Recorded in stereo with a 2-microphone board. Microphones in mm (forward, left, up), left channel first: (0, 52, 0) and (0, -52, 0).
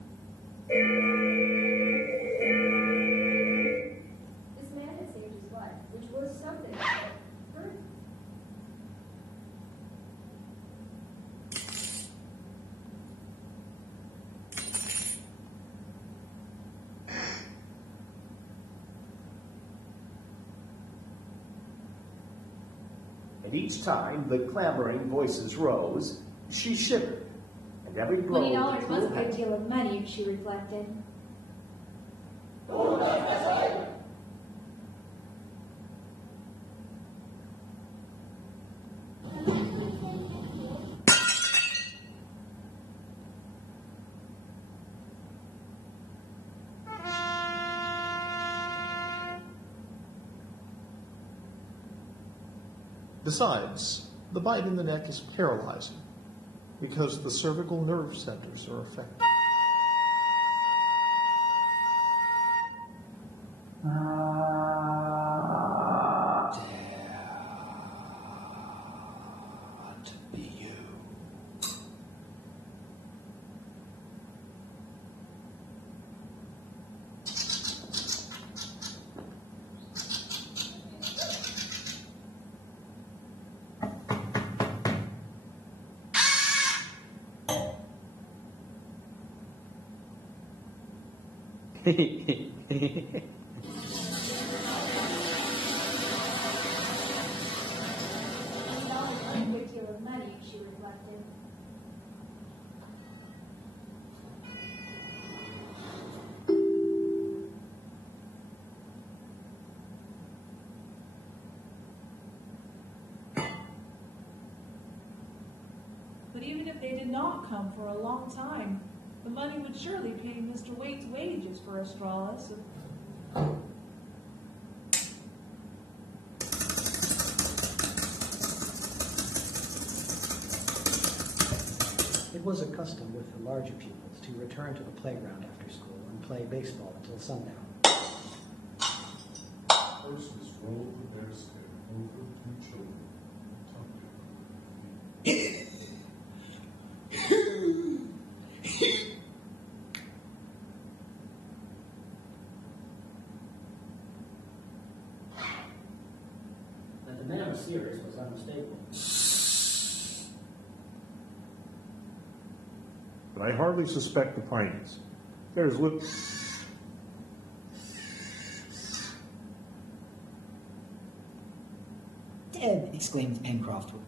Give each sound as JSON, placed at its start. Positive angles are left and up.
{"t": 0.7, "sound": "an alarm", "side_deg": 30, "distance_m": 2.0}
{"t": 4.6, "sound": "a woman speaking", "side_deg": -70, "distance_m": 5.5}
{"t": 6.7, "sound": "a zipper", "side_deg": 10, "distance_m": 0.7}
{"t": 11.5, "sound": "cutlery clinking", "side_deg": -25, "distance_m": 0.7}
{"t": 17.1, "sound": "a cough", "side_deg": -65, "distance_m": 1.0}
{"t": 23.4, "sound": "a man speaking", "side_deg": -35, "distance_m": 1.2}
{"t": 28.3, "sound": "a woman speaking", "side_deg": 60, "distance_m": 1.9}
{"t": 32.7, "sound": "a shout", "side_deg": -60, "distance_m": 5.0}
{"t": 39.2, "sound": "a child speaking", "side_deg": -50, "distance_m": 0.7}
{"t": 41.1, "sound": "dishes clattering", "side_deg": 25, "distance_m": 0.7}
{"t": 46.9, "sound": "a trumpet", "side_deg": 30, "distance_m": 0.8}
{"t": 53.2, "sound": "a man speaking", "side_deg": -40, "distance_m": 0.7}
{"t": 59.2, "sound": "a flute", "side_deg": 50, "distance_m": 1.0}
{"t": 63.8, "sound": "frying", "side_deg": -55, "distance_m": 1.9}
{"t": 66.5, "sound": "whispering", "side_deg": -75, "distance_m": 1.4}
{"t": 71.6, "sound": "chewing", "side_deg": -85, "distance_m": 5.0}
{"t": 77.3, "sound": "a bird", "side_deg": -30, "distance_m": 1.0}
{"t": 83.8, "sound": "knocking", "side_deg": 35, "distance_m": 0.8}
{"t": 86.1, "sound": "a camera shutter", "side_deg": -10, "distance_m": 1.2}
{"t": 87.5, "sound": "a clunk", "side_deg": 5, "distance_m": 1.9}
{"t": 91.8, "sound": "laughter", "side_deg": -25, "distance_m": 0.6}
{"t": 93.6, "sound": "a toilet flushing", "side_deg": 55, "distance_m": 1.5}
{"t": 98.7, "sound": "a woman speaking", "side_deg": -55, "distance_m": 4.0}
{"t": 101.6, "sound": "a sliding door", "side_deg": -70, "distance_m": 4.0}
{"t": 106.5, "sound": "a ringtone", "side_deg": 35, "distance_m": 0.5}
{"t": 113.4, "sound": "a thud", "side_deg": -15, "distance_m": 1.4}
{"t": 116.3, "sound": "a woman speaking", "side_deg": -75, "distance_m": 1.2}
{"t": 122.7, "sound": "a doorbell", "side_deg": -45, "distance_m": 4.0}
{"t": 124.9, "sound": "hammering", "side_deg": 15, "distance_m": 1.0}
{"t": 126.4, "sound": "typing on a keyboard", "side_deg": -30, "distance_m": 1.0}
{"t": 132.3, "sound": "a man speaking", "side_deg": -10, "distance_m": 1.3}
{"t": 137.8, "sound": "hammering", "side_deg": 0, "distance_m": 1.8}
{"t": 140.0, "sound": "a man speaking", "side_deg": -60, "distance_m": 5.5}
{"t": 145.3, "sound": "a gasp", "side_deg": 80, "distance_m": 0.7}
{"t": 149.9, "sound": "a finger snap", "side_deg": -65, "distance_m": 0.6}
{"t": 155.3, "sound": "a zipper", "side_deg": -45, "distance_m": 1.9}
{"t": 157.1, "sound": "a man speaking", "side_deg": -50, "distance_m": 3.5}
{"t": 158.9, "sound": "a hiss", "side_deg": -65, "distance_m": 4.5}
{"t": 163.4, "sound": "a man speaking", "side_deg": -35, "distance_m": 0.5}
{"t": 166.0, "sound": "a camera shutter", "side_deg": -40, "distance_m": 1.6}
{"t": 172.5, "sound": "a man speaking", "side_deg": -80, "distance_m": 0.7}